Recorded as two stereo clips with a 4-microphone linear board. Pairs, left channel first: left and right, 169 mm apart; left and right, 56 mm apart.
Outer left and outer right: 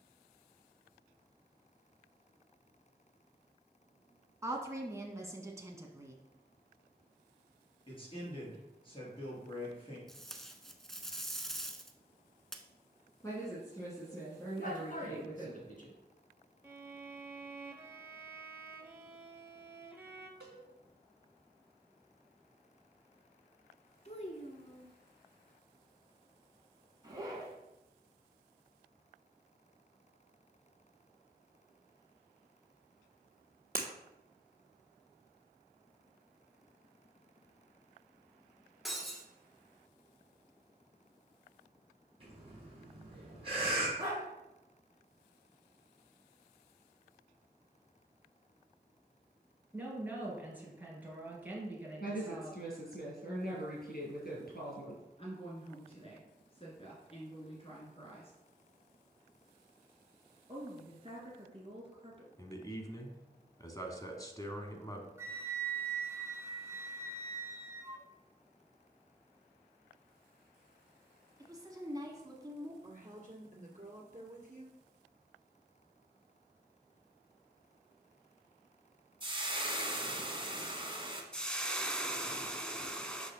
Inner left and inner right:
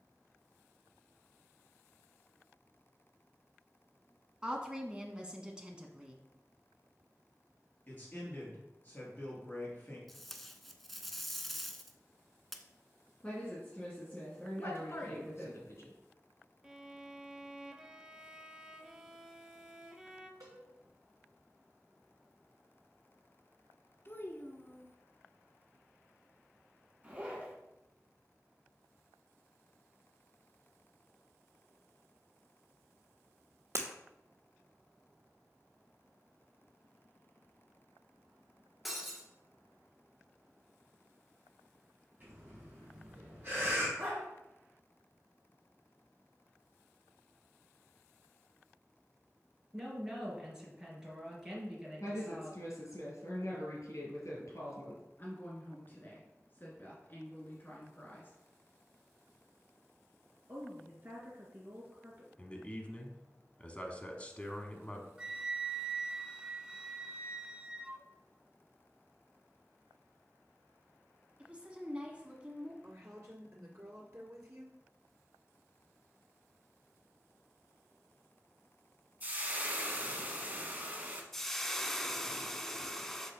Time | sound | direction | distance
4.4 | a woman speaking | 15° right (ahead or behind) | 1.2 m
7.9 | a man speaking | 30° left (ahead or behind) | 3.5 m
10.1 | tape being pulled | 5° left (ahead or behind) | 0.6 m
13.2 | a woman speaking | 20° left (ahead or behind) | 1.7 m
14.6 | a man speaking | 50° left (ahead or behind) | 2.5 m
16.6 | a violin | 15° right (ahead or behind) | 0.8 m
20.4 | a cowbell | 65° right (ahead or behind) | 2.5 m
24.1 | a child speaking | 40° left (ahead or behind) | 0.8 m
27.0 | a zipper | 25° right (ahead or behind) | 2 m
33.8 | breaking glass | 60° right (ahead or behind) | 1.3 m
38.9 | breaking glass | centre (ahead or behind) | 1.8 m
42.2 | breathing | 35° right (ahead or behind) | 3.5 m
44.0 | a dog barking | 35° right (ahead or behind) | 3 m
49.7 | a woman speaking | 10° right (ahead or behind) | 3 m
52.0 | a woman speaking | 65° left (ahead or behind) | 2.5 m
55.2 | a woman speaking | 35° left (ahead or behind) | 1.7 m
60.5 | a woman speaking | 35° right (ahead or behind) | 2.5 m
62.4 | a man speaking | 20° left (ahead or behind) | 1.0 m
65.2 | a flute | 15° right (ahead or behind) | 0.7 m
71.4 | a woman speaking | 20° right (ahead or behind) | 1.3 m
72.8 | a woman speaking | 45° right (ahead or behind) | 1.8 m
79.2 | frying | 30° right (ahead or behind) | 1.1 m
81.3 | frying | 5° left (ahead or behind) | 0.7 m